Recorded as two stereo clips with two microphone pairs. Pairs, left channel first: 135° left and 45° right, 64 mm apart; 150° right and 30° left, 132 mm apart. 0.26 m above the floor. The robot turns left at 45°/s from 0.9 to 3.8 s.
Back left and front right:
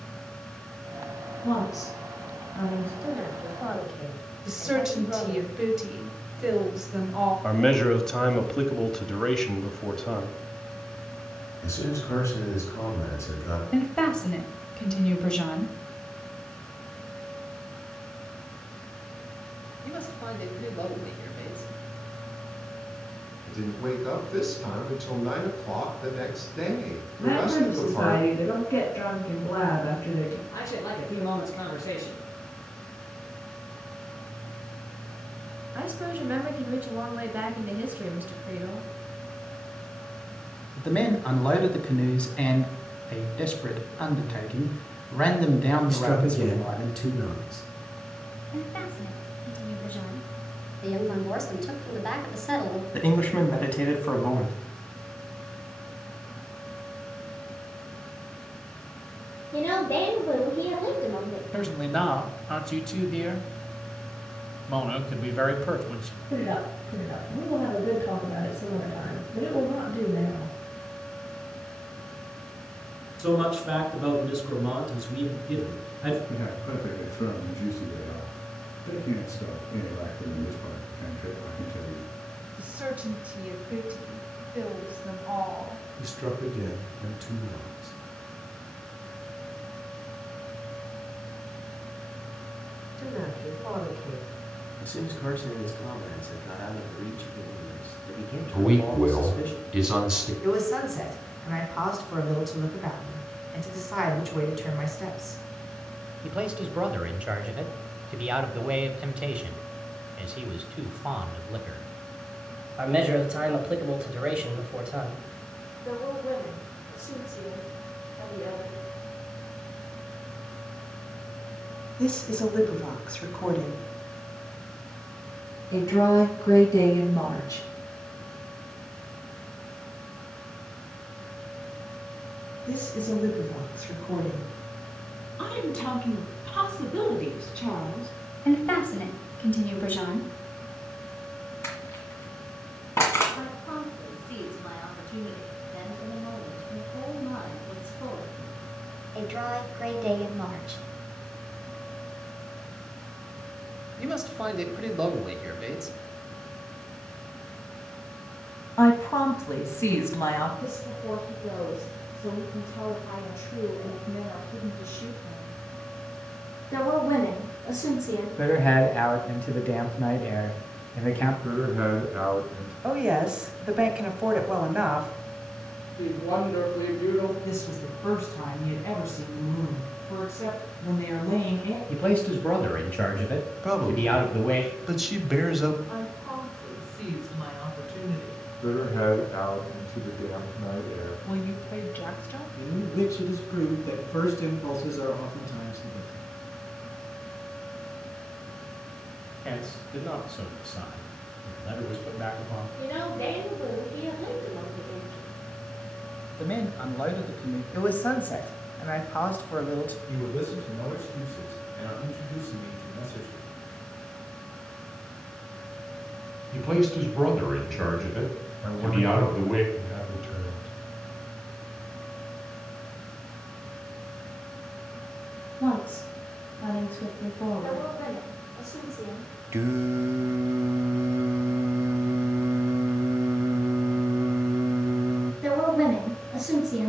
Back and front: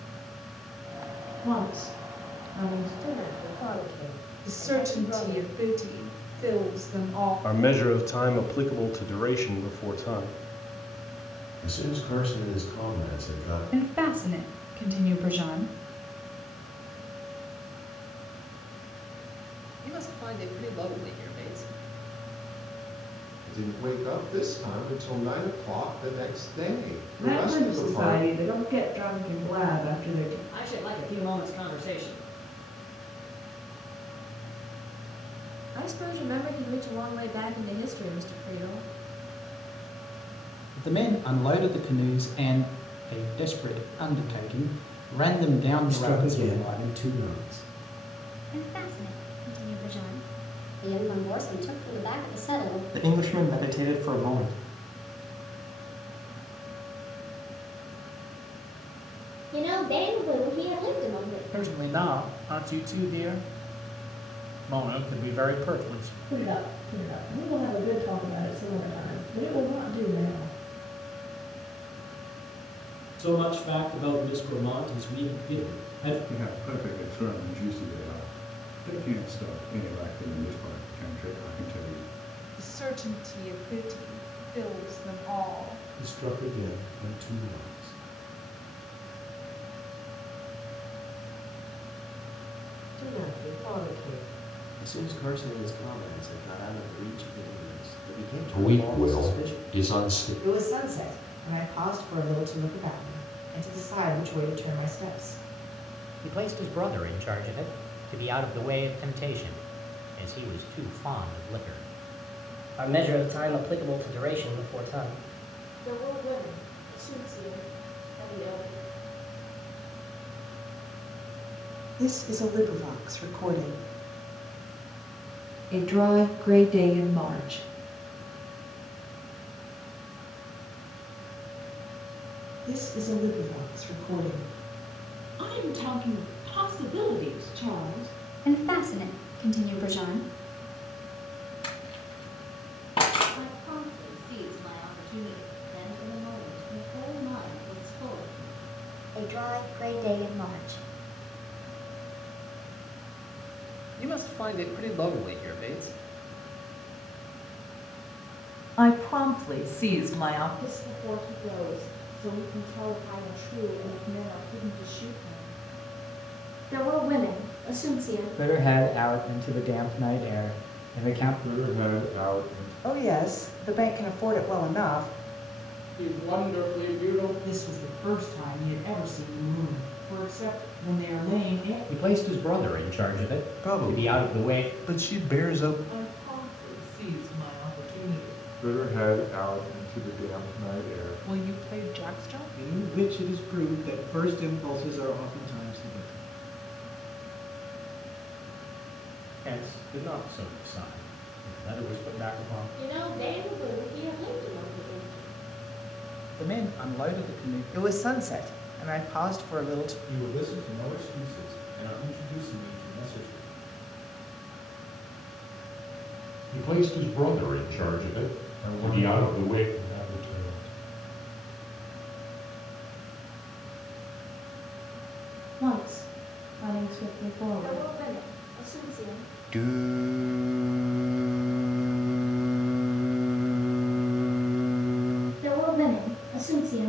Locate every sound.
1.4 s a woman speaking: 145° left, 3.5 m; by 2.9 s 80° left, 3.5 m
3.0 s a woman speaking: 110° right, 1.5 m; by 5.5 s 150° right, 1.5 m
4.5 s a woman speaking: 25° left, 1.5 m
7.4 s a man speaking: 155° right, 0.9 m
11.6 s a man speaking: 175° left, 3 m
13.7 s a woman speaking: 85° left, 1.1 m
19.8 s a man speaking: 115° left, 1.5 m
23.5 s a man speaking: 50° left, 1.9 m
27.2 s a woman speaking: 90° left, 3 m
30.5 s a man speaking: 150° left, 2.5 m
35.8 s a woman speaking: 10° right, 1.5 m
40.8 s a man speaking: 160° right, 1.6 m
45.9 s a man speaking: 55° left, 3 m
48.5 s a woman speaking: 140° left, 1.3 m
50.8 s a woman speaking: 145° right, 1.7 m
52.9 s a man speaking: 75° left, 1.6 m
59.5 s a woman speaking: 85° left, 4.5 m
61.5 s a man speaking: 60° left, 1.0 m
66.3 s a woman speaking: 85° left, 5.5 m
73.2 s a man speaking: 130° right, 2 m
76.3 s a man speaking: 120° left, 2.5 m
82.6 s a woman speaking: 70° right, 1.3 m
86.0 s a man speaking: 35° left, 1.3 m
93.0 s a woman speaking: 135° right, 1.5 m
94.8 s a man speaking: 175° right, 1.7 m
98.5 s a man speaking: 125° right, 2 m
100.4 s a man speaking: 50° left, 1.9 m
106.2 s a man speaking: 5° right, 0.9 m
112.8 s a man speaking: 10° right, 1.3 m
115.8 s a woman speaking: 170° left, 3 m
122.0 s a woman speaking: 75° left, 1.5 m
125.7 s a woman speaking: 115° left, 3 m
132.7 s a woman speaking: 70° left, 4.5 m
135.4 s a woman speaking: 65° left, 2.5 m
138.4 s a woman speaking: 170° left, 1.7 m
141.6 s crushing: 170° left, 1.8 m
143.3 s a woman speaking: 75° left, 3 m
149.2 s a woman speaking: 10° left, 1.6 m
154.0 s a man speaking: 110° right, 0.9 m
158.8 s a woman speaking: 145° left, 1.7 m
160.6 s a woman speaking: 85° left, 4 m
166.7 s a woman speaking: 100° left, 3.5 m
168.4 s a man speaking: 175° right, 1.3 m
171.4 s a man speaking: 25° left, 2 m
172.8 s a woman speaking: 110° right, 1.2 m
176.0 s a woman speaking: 160° left, 3.5 m
177.4 s a woman speaking: 90° left, 4.5 m
181.9 s a man speaking: 170° left, 1.4 m
183.6 s a man speaking: 125° right, 1.0 m
185.9 s a woman speaking: 50° left, 2.5 m
188.6 s a man speaking: 130° left, 2.5 m
191.2 s a woman speaking: 110° left, 1.2 m
192.6 s a man speaking: 105° left, 2 m
199.4 s a man speaking: 80° left, 1.2 m
202.8 s a woman speaking: 85° left, 5 m
206.3 s a man speaking: 160° left, 1.1 m
207.7 s a man speaking: 115° left, 1.0 m
210.1 s a man speaking: 85° left, 5 m
216.5 s a man speaking: 140° right, 1.9 m
218.6 s a man speaking: 135° right, 2.5 m
225.6 s a woman speaking: 100° left, 1.5 m
227.6 s a woman speaking: 110° left, 3.5 m
229.5 s singing: 55° right, 0.5 m
235.4 s a woman speaking: 40° left, 4 m